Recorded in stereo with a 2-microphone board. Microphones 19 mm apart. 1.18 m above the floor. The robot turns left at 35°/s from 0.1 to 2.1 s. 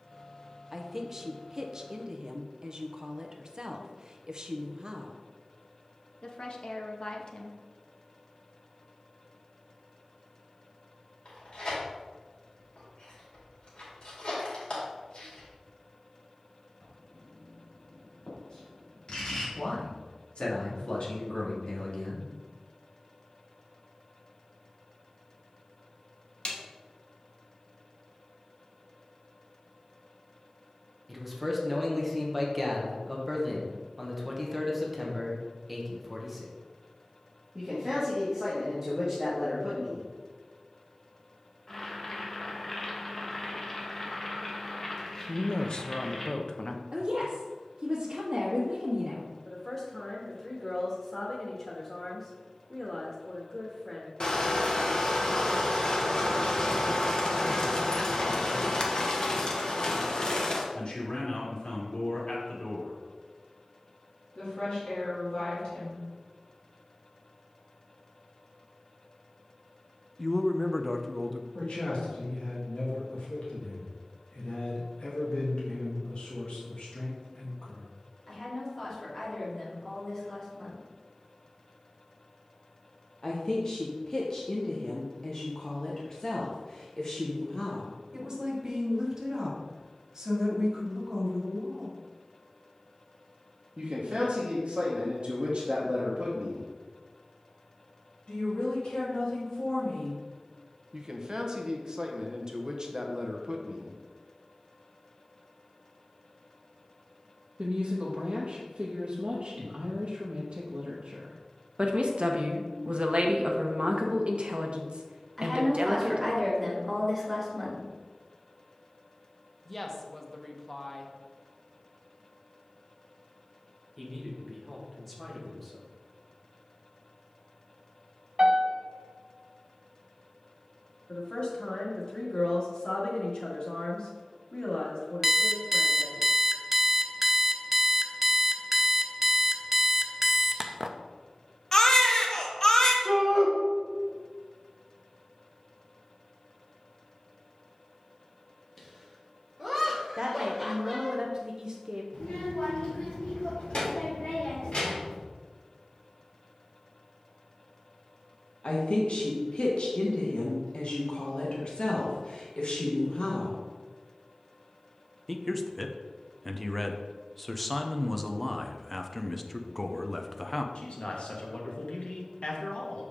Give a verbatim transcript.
I think she'd pitch into him, as you call it, herself, if she knew how. The fresh air revived him. Why? Said I, flushing and growing pale again. It was first knowingly seen by Gad of Berlin on the twenty-third of September, eighteen forty-six. You can fancy the excitement into which that letter put me. You noticed her on the boat, Hannah? Oh, yes. He was to come there with Wickham, you know. For the first time, the three girls, sobbing in each other's arms, realized what a good friend. And she ran out and found Gore at the door. The fresh air revived him. You will remember, Doctor Oldham. Her chastity had never afflicted him. It had ever been to him a source of strength and courage. I had no thoughts for either of them all this last month. I think she'd pitch into him, as you call it, herself, if she knew how. It was like being lifted up so that we could look over the wall. You can fancy the excitement into which that letter put me. Do you really care nothing for me? You can fancy the excitement into which that letter put me. The musical branch figures much in Irish romantic literature. But Miss W was a lady of remarkable intelligence and I had no thoughts for either of them all this last month. Yes, was the reply. He needed to be helped in spite of himself. For the first time, the three girls, sobbing in each other's arms, realized what a good friend they were. That night, Manuel went up to the east gate. No one could sneak up to their prayers. I think she'd pitch into him, as you call it, herself, if she knew how. He pierced the pit, and he read, Sir Simon was alive after Mister Gore left the house. She's not such a wonderful beauty after all.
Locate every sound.
0.7 s a woman speaking: 15° right, 0.8 m; by 5.2 s 65° right, 0.8 m
6.2 s a woman speaking: 50° left (ahead or behind), 0.9 m
11.2 s tearing paper: 60° left (ahead or behind), 2.5 m
16.8 s writing: 45° left (ahead or behind), 2 m
19.6 s a man speaking: 65° left (ahead or behind), 1.8 m
26.4 s a snare drum: 60° left (ahead or behind), 1.0 m
31.1 s a man speaking: 5° right (ahead or behind), 1.1 m
37.5 s a man speaking: 10° right (ahead or behind), 1.8 m
41.7 s boiling: 20° left (ahead or behind), 1.2 m
45.3 s a woman speaking: 45° left (ahead or behind), 0.6 m
46.9 s a woman speaking: 55° right (ahead or behind), 1.3 m
49.5 s a woman speaking: 25° left (ahead or behind), 1.4 m
54.2 s crushing: 45° left (ahead or behind), 1.1 m
60.8 s a man speaking: 55° left (ahead or behind), 2 m
64.3 s a woman speaking: 60° left (ahead or behind), 2.5 m
70.2 s a man speaking: 5° left (ahead or behind), 0.5 m
71.5 s a man speaking: 60° left (ahead or behind), 1.9 m
78.3 s a woman speaking: 20° left (ahead or behind), 3 m
83.2 s a woman speaking: 35° left (ahead or behind), 0.8 m
88.1 s a woman speaking: 30° right (ahead or behind), 2 m
93.8 s a man speaking: 65° right (ahead or behind), 1.1 m
98.3 s a woman speaking: 80° left, 2 m
100.9 s a man speaking: 35° right (ahead or behind), 0.9 m
107.6 s a woman speaking: 65° right (ahead or behind), 1.0 m
111.8 s a woman speaking: 65° right (ahead or behind), 1.0 m
115.4 s a woman speaking: 5° left (ahead or behind), 2.5 m
119.7 s a woman speaking: 10° left (ahead or behind), 1.0 m
124.0 s a man speaking: 5° left (ahead or behind), 1.7 m
128.4 s a piano: 45° right (ahead or behind), 2.0 m
131.1 s a woman speaking: 50° left (ahead or behind), 1.7 m
135.2 s an alarm clock: 20° right (ahead or behind), 0.5 m
141.7 s a baby crying: 30° left (ahead or behind), 0.7 m
143.1 s a shout: 15° right (ahead or behind), 2.0 m
148.8 s laughter: centre (ahead or behind), 1.8 m
150.2 s a woman speaking: 35° right (ahead or behind), 0.7 m
152.1 s a child speaking: 65° left (ahead or behind), 2.5 m
158.6 s a woman speaking: 65° left (ahead or behind), 1.4 m
165.3 s a man speaking: 5° left (ahead or behind), 0.6 m
170.8 s a man speaking: 70° left (ahead or behind), 1.4 m